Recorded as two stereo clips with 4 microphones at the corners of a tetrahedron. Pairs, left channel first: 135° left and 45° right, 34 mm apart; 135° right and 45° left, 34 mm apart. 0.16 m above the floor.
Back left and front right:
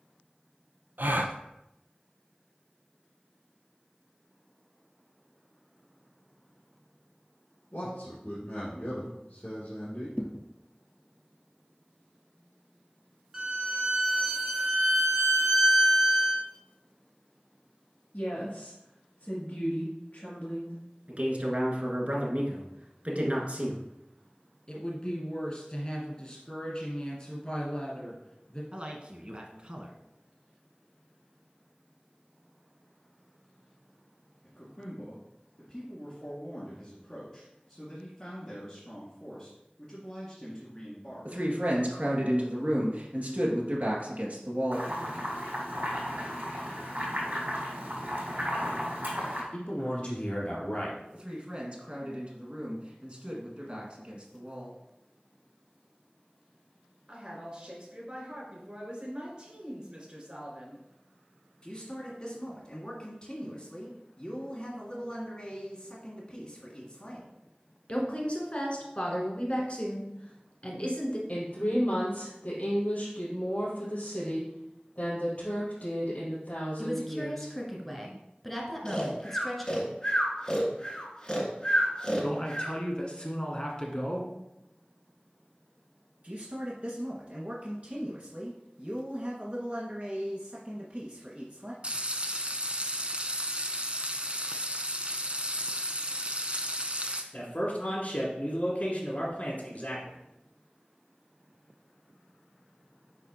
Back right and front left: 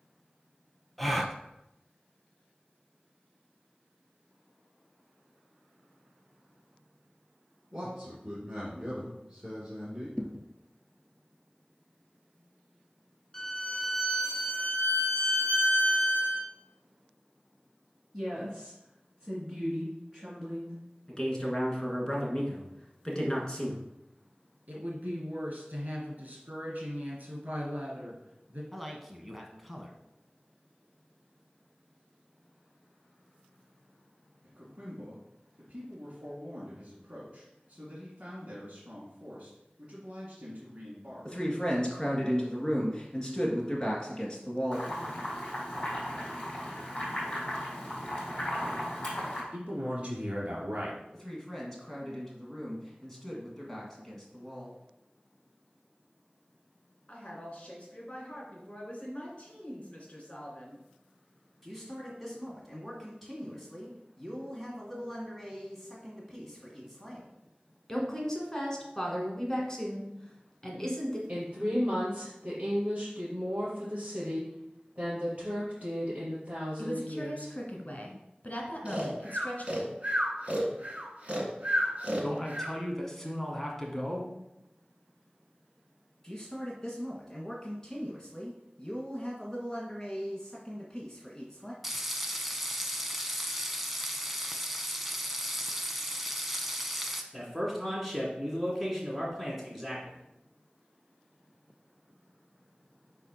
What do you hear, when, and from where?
1.0 s a gasp: 50° right, 0.7 m
7.7 s a man speaking: 115° left, 3 m
10.2 s a thud: 175° left, 0.8 m
13.3 s a violin: 100° right, 1.7 m
18.1 s a woman speaking: 105° left, 2.5 m
21.1 s a man speaking: 75° right, 1.7 m
24.7 s a woman speaking: 70° left, 2.5 m
28.7 s a man speaking: 45° right, 1.1 m
34.4 s a man speaking: 85° left, 1.9 m
41.2 s a woman speaking: 75° right, 2 m
44.7 s boiling: 75° right, 4 m
49.5 s a man speaking: 95° left, 2.5 m
51.1 s a woman speaking: 65° right, 1.9 m
57.1 s a woman speaking: 95° right, 2.5 m
61.6 s a man speaking: 130° left, 1.7 m
67.9 s a woman speaking: 160° left, 1.5 m
71.3 s a woman speaking: 90° left, 3.5 m
76.8 s a woman speaking: 145° right, 1.5 m
78.8 s snoring: 80° left, 1.6 m
82.2 s a man speaking: 160° left, 1.4 m
86.2 s a man speaking: 70° right, 1.7 m
91.8 s frying: 40° right, 0.7 m
97.3 s a man speaking: 125° left, 2 m